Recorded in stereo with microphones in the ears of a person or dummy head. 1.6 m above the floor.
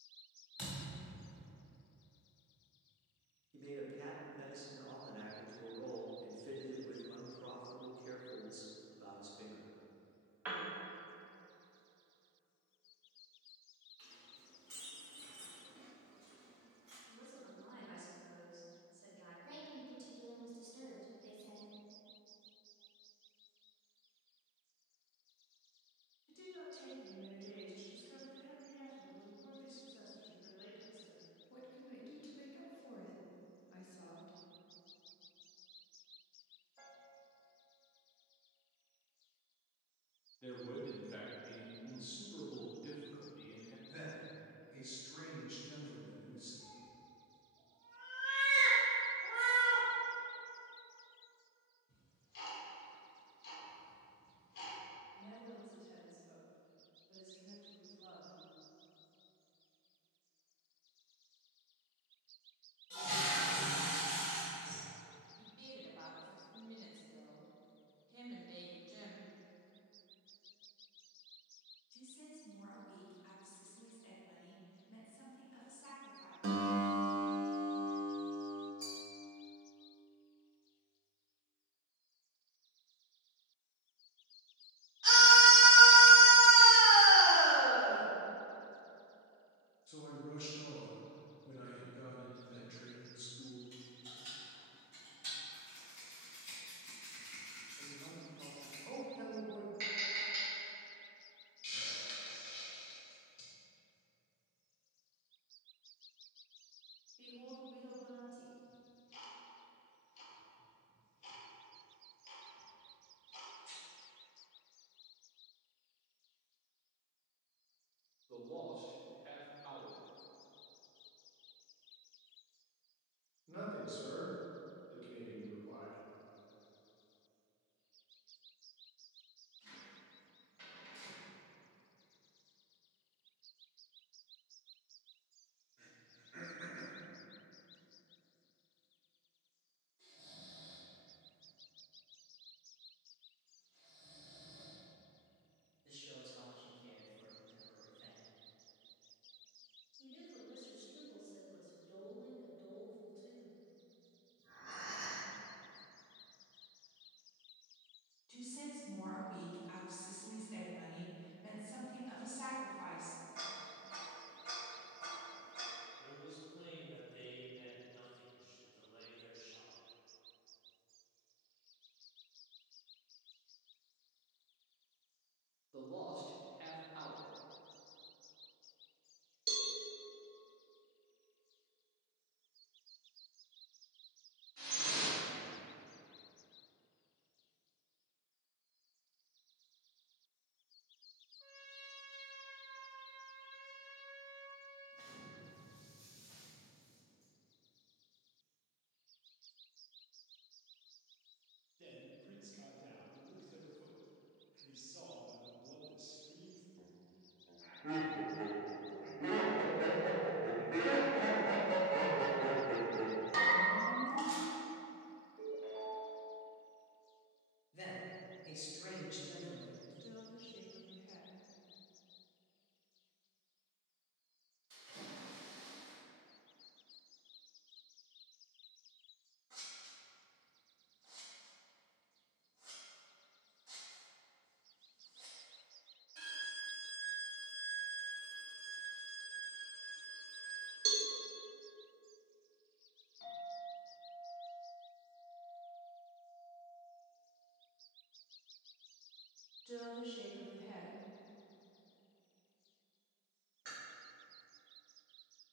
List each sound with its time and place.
0.6 s a thud: 5° right (ahead or behind), 1.9 m
3.5 s a man speaking: 85° right, 0.9 m
10.4 s a piano: 10° right (ahead or behind), 0.5 m
14.0 s a clink: 30° right (ahead or behind), 1.5 m
17.1 s a woman speaking: 65° right (ahead or behind), 1.8 m
19.4 s a woman speaking: 75° right (ahead or behind), 1.4 m
26.3 s a woman speaking: 75° left (ahead or behind), 0.9 m
31.5 s a woman speaking: 60° left (ahead or behind), 0.6 m
36.8 s a piano: 15° right (ahead or behind), 0.7 m
40.4 s a man speaking: 10° left (ahead or behind), 0.8 m
43.9 s a man speaking: 15° right (ahead or behind), 1.3 m
46.6 s a cat meowing: 20° right (ahead or behind), 1.6 m
51.9 s ticking: 55° left (ahead or behind), 0.8 m
55.1 s a woman speaking: 75° right (ahead or behind), 1.5 m
62.9 s a toilet flushing: 5° left (ahead or behind), 1.3 m
65.4 s a woman speaking: 20° right (ahead or behind), 0.6 m
71.9 s a woman speaking: 75° left (ahead or behind), 1.0 m
76.4 s a guitar: 70° right (ahead or behind), 0.5 m
78.8 s a bell: 20° right (ahead or behind), 1.3 m
85.0 s a scream: 25° right (ahead or behind), 1.1 m
89.9 s a man speaking: 55° left (ahead or behind), 0.5 m
93.7 s typing on a keyboard: 55° right (ahead or behind), 1.3 m
95.5 s scissors: 15° left (ahead or behind), 1.4 m
97.8 s a woman speaking: 80° right, 1.9 m
99.8 s tapping: 60° right (ahead or behind), 1.2 m
101.6 s a hiss: 40° left (ahead or behind), 0.9 m
107.2 s a woman speaking: 40° right (ahead or behind), 1.7 m
108.7 s ticking: 45° left (ahead or behind), 0.6 m
113.6 s tearing paper: 30° right (ahead or behind), 1.6 m
118.3 s a man speaking: 70° right (ahead or behind), 1.9 m
123.5 s a man speaking: 40° right (ahead or behind), 1.3 m
129.6 s a cupboard door: 30° right (ahead or behind), 1.8 m
135.8 s throat clearing: 40° right (ahead or behind), 1.5 m
140.0 s snoring: 65° right (ahead or behind), 1.9 m
145.8 s a man speaking: 55° right (ahead or behind), 1.7 m
150.0 s a woman speaking: 35° right (ahead or behind), 1.5 m
154.4 s breathing: 30° right (ahead or behind), 1.6 m
158.3 s a woman speaking: centre (ahead or behind), 1.4 m
163.3 s ticking: 60° right (ahead or behind), 2.0 m
166.0 s a man speaking: 20° right (ahead or behind), 1.4 m
175.7 s a man speaking: 50° right (ahead or behind), 0.7 m
179.5 s a cowbell: 30° right (ahead or behind), 0.6 m
184.6 s dripping: 45° right (ahead or behind), 1.3 m
191.4 s a trumpet: 15° right (ahead or behind), 0.6 m
194.9 s an explosion: 10° right (ahead or behind), 0.7 m
201.8 s a man speaking: 50° right (ahead or behind), 0.8 m
206.8 s laughter: 55° right (ahead or behind), 0.7 m
213.3 s a bell: 65° right (ahead or behind), 1.0 m
215.4 s a ringtone: 70° right (ahead or behind), 1.7 m
217.7 s a man speaking: 35° left (ahead or behind), 0.9 m
219.9 s a woman speaking: 60° left (ahead or behind), 0.5 m
224.7 s a splash: 75° right (ahead or behind), 1.8 m
229.5 s scissors: 20° right (ahead or behind), 0.6 m
236.2 s a violin: 35° right (ahead or behind), 2.0 m
240.8 s a cowbell: 60° right (ahead or behind), 0.5 m
243.2 s a clink: 60° left (ahead or behind), 1.1 m
249.7 s a woman speaking: centre (ahead or behind), 1.1 m
253.7 s chewing: 65° right (ahead or behind), 1.4 m